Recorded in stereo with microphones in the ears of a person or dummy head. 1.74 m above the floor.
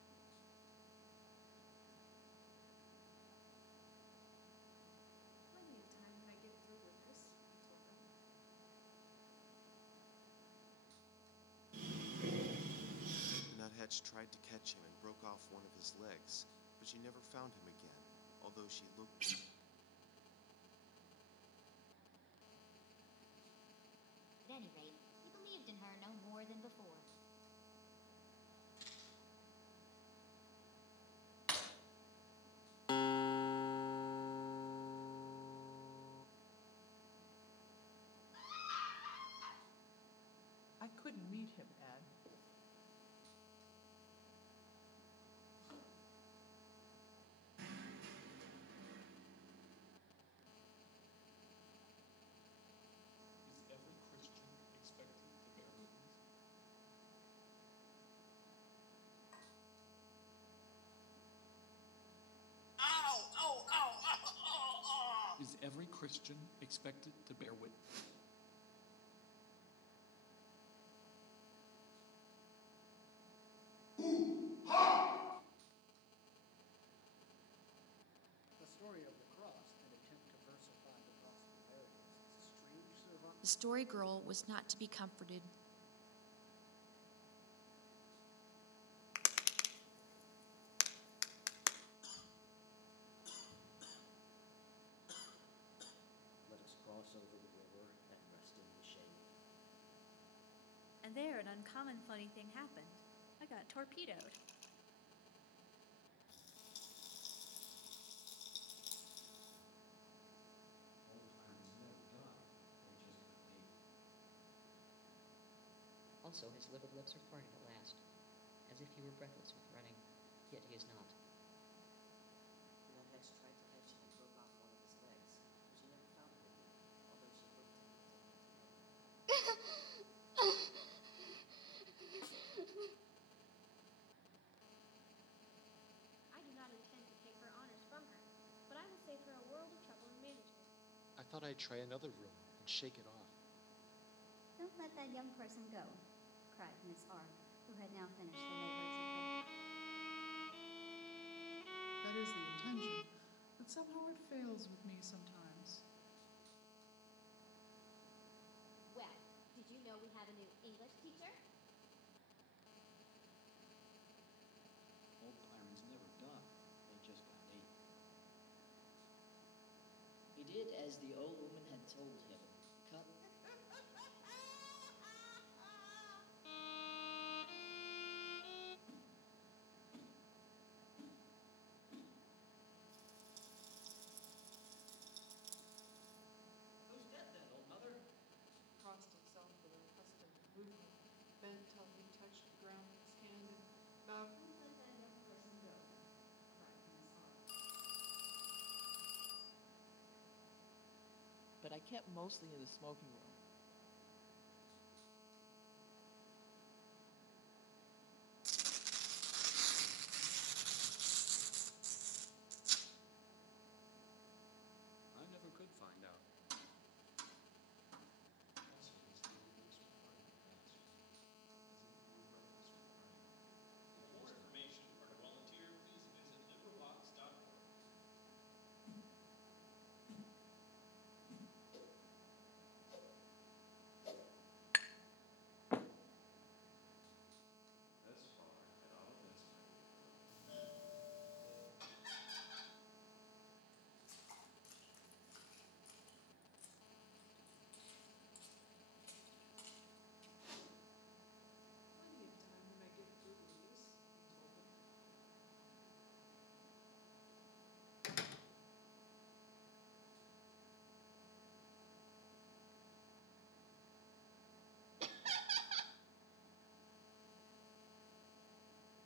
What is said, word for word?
Plenty of time when I get through with this, he told them. The nuthatch tried to catch him and broke off one of his legs, but she never found him again, although she looked... At any rate, he believed in her no more than before. I couldn't meet him, Anne. Is every Christian expected to bear witness? Ow! Ow! Ow! Ow! Ow! Ow! Is every Christian expected to bear witness? The story girl was not to be comforted. Let us cross over the river and rest in the shade. And there an uncommon funny thing happened. I got torpedoed. Also, his livid lips are parted at last, as if he were breathless with running, yet he is not. The nuthatch tried to catch him and broke off one of his legs, but she never found him again, although she looked at him. I do not intend to take her honors from her, but I will save her a world of trouble in management. I thought I'd try another room and shake it off. Don't let that young person go, cried Miss Ark, who had now finished the labors of her. That is the intention, but somehow it fails with me sometimes. Well, did you know we have a new English teacher? Old Clarence never done. They just got eight. He did as the old woman had told him. Cut. Constant self with her accustomed movement, bent till he touched the ground with his hand and bowed. Don't let that young person go, cried Miss Ark. But I kept mostly in the smoking room. I never could find out. Or to volunteer, please visit LibriVox dot org. Thus far, at all events, plenty of time when I get through with this.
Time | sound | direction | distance
5.5 | a woman speaking | 65° left (ahead or behind) | 3 m
11.7 | breathing | 45° right (ahead or behind) | 2.5 m
13.5 | a man speaking | 70° left (ahead or behind) | 0.6 m
19.2 | a guitar | 40° right (ahead or behind) | 1.5 m
24.4 | a woman speaking | 20° left (ahead or behind) | 1.4 m
28.8 | a camera shutter | 20° left (ahead or behind) | 6 m
31.5 | breaking glass | 10° left (ahead or behind) | 5 m
32.9 | a guitar | 25° left (ahead or behind) | 0.7 m
38.3 | a scream | 80° left | 3.5 m
40.8 | a woman speaking | 30° left (ahead or behind) | 1.4 m
42.2 | writing | 10° left (ahead or behind) | 6 m
45.5 | a thud | 25° left (ahead or behind) | 8 m
47.6 | knocking | 60° right (ahead or behind) | 1.4 m
53.4 | a man speaking | 40° left (ahead or behind) | 3.5 m
59.3 | a clink | 75° left (ahead or behind) | 7 m
62.8 | a shout | 30° left (ahead or behind) | 1.7 m
65.4 | a man speaking | 50° left (ahead or behind) | 1.1 m
67.8 | a whoosh | 55° right (ahead or behind) | 1.8 m
74.0 | a shout | 20° left (ahead or behind) | 1.4 m
78.6 | a man speaking | 50° left (ahead or behind) | 1.7 m
83.4 | a woman speaking | 80° right | 0.6 m
89.2 | tapping | 70° left (ahead or behind) | 1.0 m
92.0 | a cough | 70° left (ahead or behind) | 3 m
96.5 | a man speaking | 40° left (ahead or behind) | 1.8 m
101.0 | a woman speaking | 50° left (ahead or behind) | 0.9 m
104.2 | a camera shutter | 15° left (ahead or behind) | 2 m
106.3 | a pop | 65° left (ahead or behind) | 8 m
111.0 | a man speaking | 85° left | 9 m
116.2 | a man speaking | 5° right (ahead or behind) | 1.5 m
122.9 | a man speaking | 20° right (ahead or behind) | 3.5 m
129.3 | a gasp | 25° right (ahead or behind) | 0.7 m
132.2 | a snare drum | 25° left (ahead or behind) | 0.9 m
136.3 | a woman speaking | 10° left (ahead or behind) | 1.6 m
141.2 | a man speaking | 5° right (ahead or behind) | 0.7 m
144.6 | a woman speaking | 15° right (ahead or behind) | 2 m
148.3 | a violin | 5° left (ahead or behind) | 0.9 m
152.0 | a woman speaking | 75° left (ahead or behind) | 1.9 m
158.9 | a woman speaking | 20° left (ahead or behind) | 1.3 m
165.2 | a man speaking | 45° left (ahead or behind) | 2.5 m
170.4 | a man speaking | 45° left (ahead or behind) | 2.5 m
173.2 | laughter | 65° left (ahead or behind) | 3 m
176.4 | a violin | 35° left (ahead or behind) | 0.5 m
178.9 | a whoosh | 20° left (ahead or behind) | 7 m
182.9 | a pop | 55° right (ahead or behind) | 2.5 m
186.9 | a man speaking | 80° left | 6.5 m
188.7 | a woman speaking | 30° right (ahead or behind) | 2.5 m
194.4 | a woman speaking | 75° left (ahead or behind) | 5 m
197.5 | a phone ringing | 50° left (ahead or behind) | 1.4 m
201.6 | a woman speaking | 10° left (ahead or behind) | 0.6 m
208.4 | tearing paper | 65° right (ahead or behind) | 1.0 m
215.1 | a man speaking | 60° left (ahead or behind) | 1.3 m
216.5 | tapping | 75° right (ahead or behind) | 1.9 m
218.7 | a man speaking | 75° left (ahead or behind) | 6.5 m
224.0 | a man speaking | 60° left (ahead or behind) | 6.5 m
228.8 | a whoosh | 70° left (ahead or behind) | 9.5 m
231.7 | a whoosh | 35° left (ahead or behind) | 3 m
234.7 | tapping | 15° left (ahead or behind) | 0.6 m
238.0 | a man speaking | 75° left (ahead or behind) | 3 m
240.3 | a doorbell | 80° left | 6 m
241.8 | laughter | 60° left (ahead or behind) | 10 m
243.7 | footsteps | 60° left (ahead or behind) | 6 m
250.4 | a whoosh | 5° left (ahead or behind) | 5.5 m
252.0 | a woman speaking | 70° left (ahead or behind) | 4.5 m
258.0 | a door slam | 65° left (ahead or behind) | 1.5 m
265.0 | laughter | 35° right (ahead or behind) | 0.6 m